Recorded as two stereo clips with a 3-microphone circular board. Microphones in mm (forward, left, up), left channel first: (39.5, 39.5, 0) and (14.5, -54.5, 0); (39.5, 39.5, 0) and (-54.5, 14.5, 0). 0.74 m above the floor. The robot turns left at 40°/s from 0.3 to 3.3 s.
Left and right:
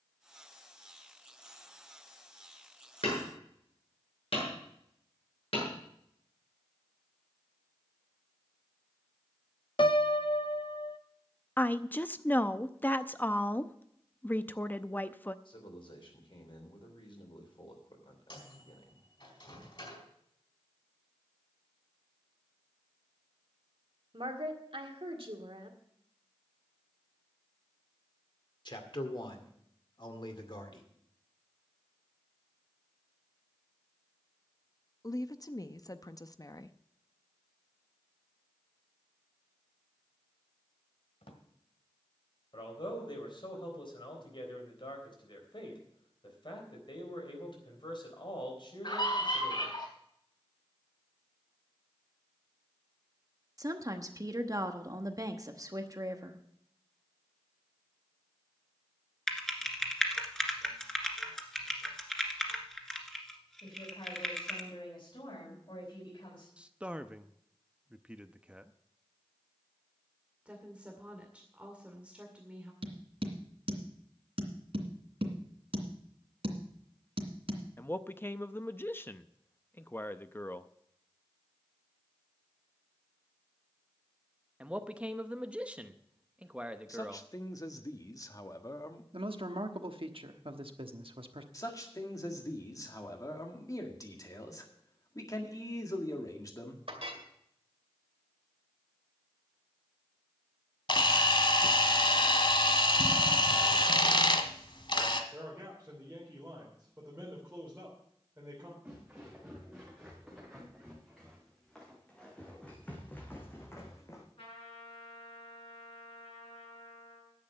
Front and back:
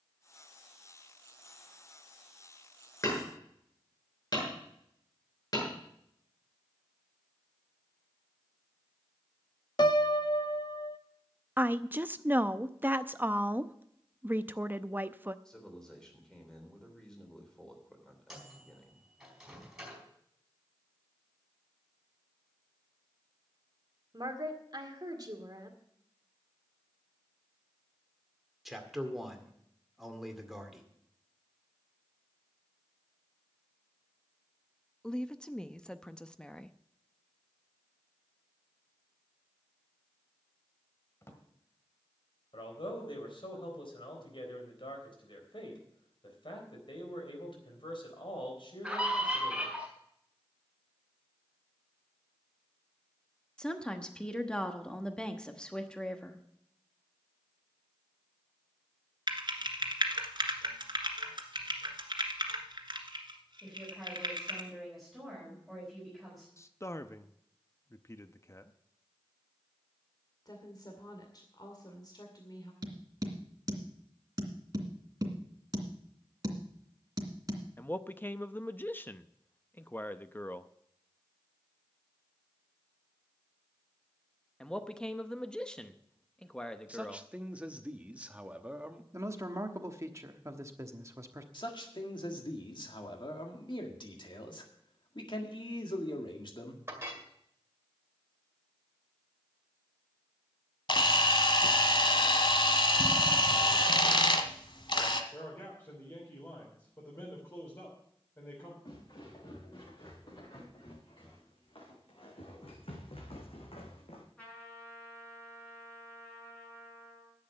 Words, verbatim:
I just know, that's all, retorted Whitefoot. "Leave it to me," said Princess Mary. Stefan Stepanich also instructed me how. "And what became of the magician?" inquired the girl. "And what became of the magician?" inquired the girl. Such things as these, however, are... The most remarkable feature of this business was... Per- Such things as these, however, are mere details. We can easily arrange them. There are gaps in the Yankee lines, but the men have closed up, and they come...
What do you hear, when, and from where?
3.0 s hammering: 75° left, 8 m; by 5.7 s 65° left, 8 m
9.8 s a piano: 50° left, 0.6 m
11.6 s a woman speaking: 135° left, 0.5 m
15.4 s a man speaking: 100° left, 3.5 m
18.3 s a microwave: 110° left, 4.5 m
24.1 s a woman speaking: 120° right, 1.8 m
28.6 s a man speaking: 105° left, 2 m
35.0 s a woman speaking: 95° left, 0.5 m
41.2 s a drawer: 75° left, 1.6 m
42.5 s a man speaking: 45° left, 3.5 m
48.8 s a scream: 110° left, 6 m
53.6 s a woman speaking: 65° right, 1.1 m
59.3 s typing on a keyboard: 160° left, 1.6 m
63.6 s a woman speaking: 105° left, 4.5 m
66.6 s a man speaking: 30° right, 0.6 m
70.5 s a woman speaking: 25° right, 2 m
72.8 s tapping: 115° right, 2.5 m
77.8 s a man speaking: 50° left, 0.5 m
84.6 s a man speaking: 50° right, 0.8 m
86.9 s a man speaking: 120° left, 1.1 m
89.1 s a man speaking: 110° right, 1.1 m
91.5 s a man speaking: 30° left, 1.9 m
96.9 s a clink: 100° right, 2 m
100.9 s a camera shutter: 45° left, 1.3 m
105.3 s a man speaking: 35° right, 3.5 m
108.8 s footsteps: 25° right, 5 m; by 114.3 s 20° left, 2.5 m
114.4 s a trumpet: 90° left, 6 m